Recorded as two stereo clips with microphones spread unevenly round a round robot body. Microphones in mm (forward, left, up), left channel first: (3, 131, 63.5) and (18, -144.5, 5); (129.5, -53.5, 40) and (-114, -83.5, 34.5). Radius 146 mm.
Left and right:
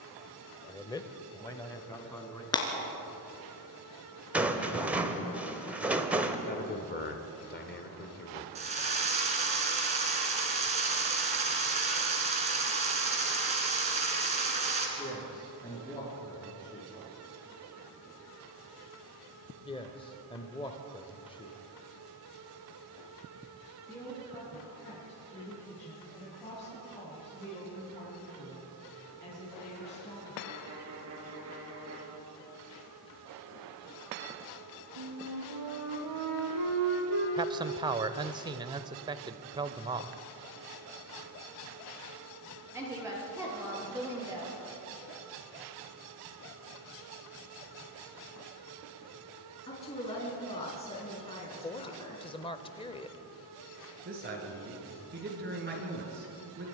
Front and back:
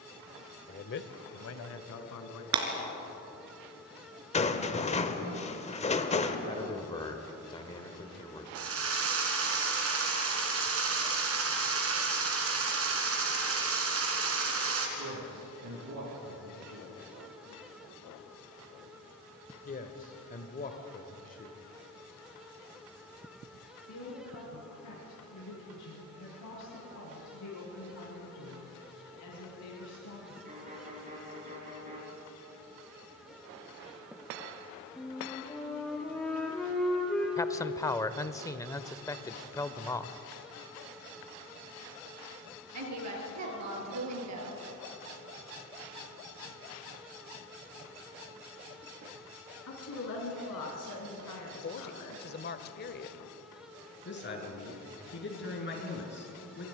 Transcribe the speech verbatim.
Mit? Nein, nein, das war mal Leute. Compatible for dynamic computing. Yes, and what doesn't she? The order carpet cracked through the kitchen and across the hall to the open closet door, as if they were startled. Perhaps some power, unseen and unsuspected, propelled them off. And he rushed headlong to the window. Up to eleven o'clock, suddenly fire. Forty is a marked period. This I believe he did during my illness.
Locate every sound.
0.7 s a man speaking: 5° left, 1.0 m; by 2.4 s 10° left, 3 m
2.5 s breaking glass: 170° left, 3 m
4.3 s a rattle: 30° right, 1.5 m
6.5 s a man speaking: 60° left, 1.6 m
8.6 s a drill: 150° right, 3.5 m
15.0 s a man speaking: 175° left, 5.5 m
19.6 s a man speaking: 20° left, 1.4 m
23.9 s a woman speaking: 10° left, 8.5 m
30.4 s a violin: 115° right, 5.5 m
35.0 s a flute: 80° right, 3.5 m
37.4 s a man speaking: 60° right, 0.9 m
42.7 s a woman speaking: 165° right, 5.5 m
49.7 s a woman speaking: 20° left, 4.5 m
51.6 s a woman speaking: 15° left, 1.2 m
54.0 s a man speaking: 35° right, 5.5 m